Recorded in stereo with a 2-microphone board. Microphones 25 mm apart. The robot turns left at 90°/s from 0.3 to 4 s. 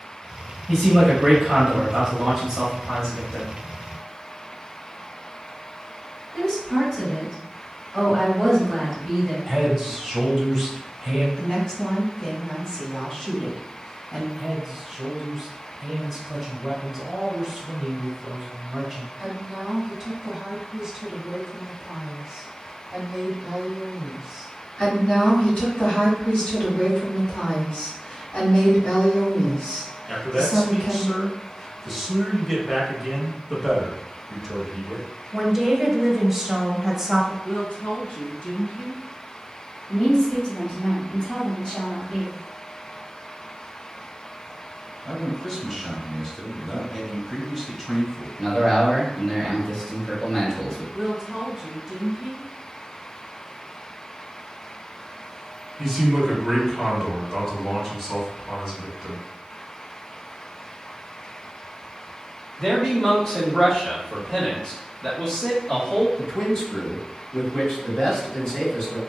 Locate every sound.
0.7 s a man speaking: 15° left (ahead or behind), 1.1 m
6.3 s a woman speaking: 15° left (ahead or behind), 1.6 m
9.5 s a man speaking: 5° left (ahead or behind), 1.2 m
11.4 s a woman speaking: 30° left (ahead or behind), 1.7 m
14.4 s a man speaking: 5° right (ahead or behind), 1.1 m
19.2 s a woman speaking: 25° right (ahead or behind), 1.2 m
24.8 s a woman speaking: 45° left (ahead or behind), 1.7 m
30.1 s a man speaking: centre (ahead or behind), 0.9 m
35.3 s a woman speaking: 10° right (ahead or behind), 0.9 m
37.4 s a woman speaking: 45° left (ahead or behind), 1.4 m
39.9 s a woman speaking: 40° left (ahead or behind), 1.8 m
45.0 s a man speaking: 15° left (ahead or behind), 1.2 m
48.4 s a man speaking: 20° left (ahead or behind), 1.1 m
50.9 s a woman speaking: 15° right (ahead or behind), 1.6 m
55.8 s a man speaking: 10° left (ahead or behind), 1.8 m
62.6 s a man speaking: 20° left (ahead or behind), 1.4 m
66.2 s a man speaking: 30° left (ahead or behind), 1.4 m